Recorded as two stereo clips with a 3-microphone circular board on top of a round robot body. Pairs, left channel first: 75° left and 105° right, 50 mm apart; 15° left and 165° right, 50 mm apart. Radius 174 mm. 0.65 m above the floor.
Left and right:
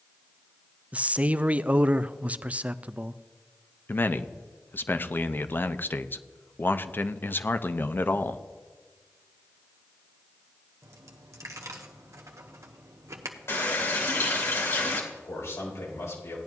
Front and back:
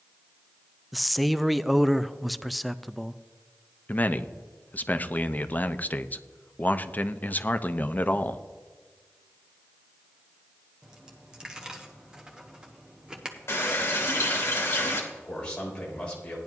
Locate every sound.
0.9 s a man speaking: 75° right, 0.6 m
3.9 s a man speaking: 55° left, 0.8 m
10.8 s a dropped coin: 90° right, 1.1 m
13.5 s a running tap: 45° left, 2.5 m
15.1 s a man speaking: 85° left, 5.5 m